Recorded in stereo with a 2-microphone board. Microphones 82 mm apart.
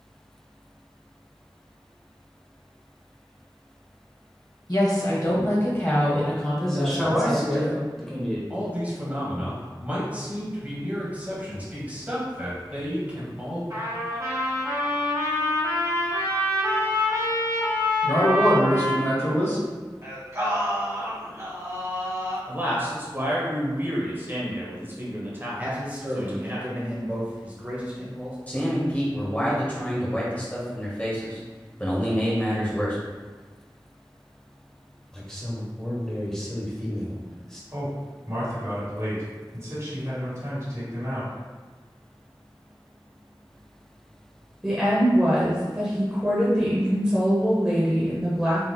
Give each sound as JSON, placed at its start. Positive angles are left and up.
{"t": 4.7, "sound": "a woman speaking", "side_deg": 55, "distance_m": 1.3}
{"t": 6.8, "sound": "a man speaking", "side_deg": 5, "distance_m": 0.8}
{"t": 8.5, "sound": "a man speaking", "side_deg": -15, "distance_m": 1.5}
{"t": 13.7, "sound": "a trumpet", "side_deg": -40, "distance_m": 1.9}
{"t": 18.0, "sound": "a man speaking", "side_deg": 30, "distance_m": 1.3}
{"t": 20.0, "sound": "singing", "side_deg": -35, "distance_m": 1.7}
{"t": 22.5, "sound": "a man speaking", "side_deg": -25, "distance_m": 1.0}
{"t": 25.6, "sound": "a man speaking", "side_deg": -20, "distance_m": 1.4}
{"t": 28.5, "sound": "a man speaking", "side_deg": 20, "distance_m": 1.3}
{"t": 35.1, "sound": "a man speaking", "side_deg": 5, "distance_m": 0.9}
{"t": 37.7, "sound": "a man speaking", "side_deg": -40, "distance_m": 1.9}
{"t": 44.6, "sound": "a woman speaking", "side_deg": -10, "distance_m": 1.0}